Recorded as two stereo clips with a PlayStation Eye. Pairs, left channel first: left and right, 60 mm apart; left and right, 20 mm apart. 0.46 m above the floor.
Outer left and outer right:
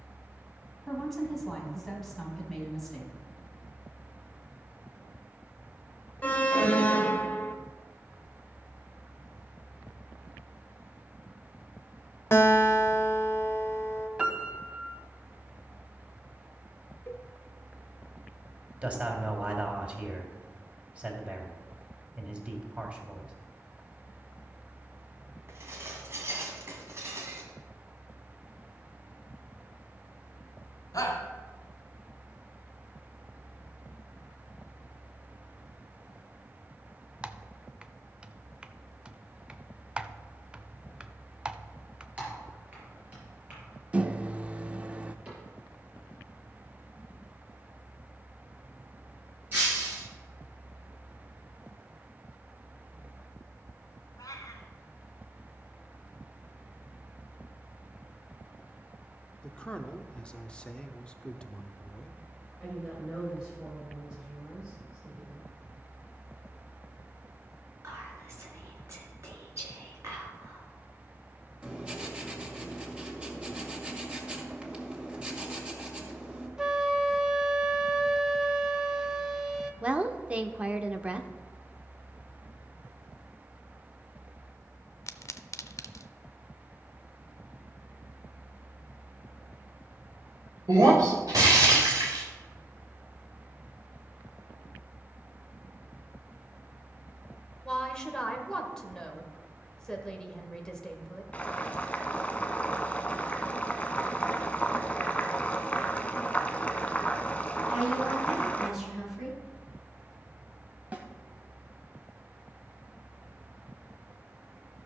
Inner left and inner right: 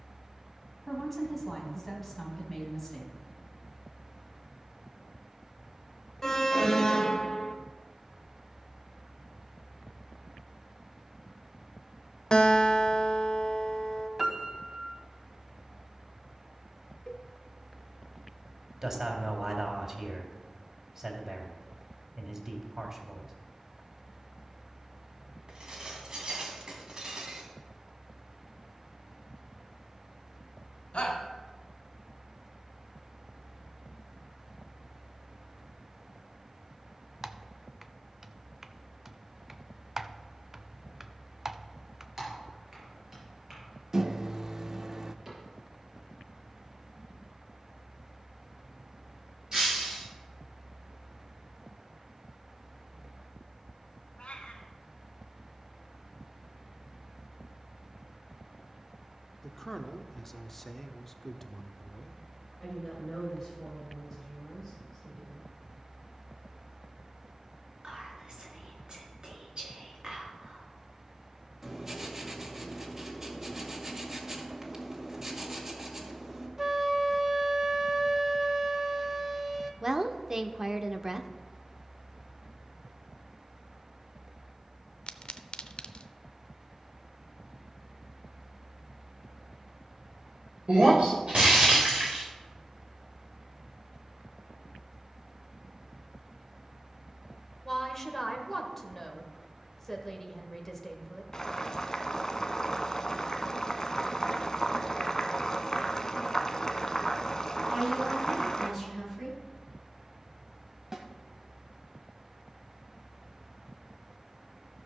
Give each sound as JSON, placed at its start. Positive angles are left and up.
{"t": 0.9, "sound": "a woman speaking", "side_deg": 5, "distance_m": 3.0}
{"t": 6.2, "sound": "an alarm", "side_deg": 25, "distance_m": 0.9}
{"t": 12.3, "sound": "a guitar", "side_deg": 45, "distance_m": 1.0}
{"t": 14.2, "sound": "a piano", "side_deg": -15, "distance_m": 1.3}
{"t": 17.1, "sound": "a cowbell", "side_deg": 40, "distance_m": 1.4}
{"t": 18.8, "sound": "a man speaking", "side_deg": -20, "distance_m": 2.0}
{"t": 25.5, "sound": "dishes clattering", "side_deg": -45, "distance_m": 2.0}
{"t": 30.9, "sound": "a shout", "side_deg": 70, "distance_m": 3.0}
{"t": 37.2, "sound": "typing on a keyboard", "side_deg": -15, "distance_m": 0.5}
{"t": 42.2, "sound": "typing on a keyboard", "side_deg": -25, "distance_m": 4.5}
{"t": 43.9, "sound": "a microwave", "side_deg": -20, "distance_m": 0.5}
{"t": 45.2, "sound": "a cupboard door", "side_deg": -20, "distance_m": 4.5}
{"t": 49.5, "sound": "breaking glass", "side_deg": -35, "distance_m": 6.0}
{"t": 54.2, "sound": "a cat meowing", "side_deg": 85, "distance_m": 1.6}
{"t": 59.4, "sound": "a man speaking", "side_deg": 15, "distance_m": 0.7}
{"t": 62.6, "sound": "a woman speaking", "side_deg": -10, "distance_m": 2.5}
{"t": 67.8, "sound": "whispering", "side_deg": -45, "distance_m": 5.5}
{"t": 71.6, "sound": "writing", "side_deg": -15, "distance_m": 2.0}
{"t": 76.6, "sound": "a flute", "side_deg": -10, "distance_m": 0.6}
{"t": 79.8, "sound": "a woman speaking", "side_deg": -20, "distance_m": 0.7}
{"t": 85.1, "sound": "a pop", "side_deg": 55, "distance_m": 0.5}
{"t": 90.7, "sound": "breaking glass", "side_deg": -65, "distance_m": 4.0}
{"t": 97.7, "sound": "a woman speaking", "side_deg": 10, "distance_m": 1.5}
{"t": 101.3, "sound": "boiling", "side_deg": 25, "distance_m": 0.8}
{"t": 107.7, "sound": "a woman speaking", "side_deg": -10, "distance_m": 4.5}
{"t": 110.9, "sound": "a snare drum", "side_deg": -25, "distance_m": 1.2}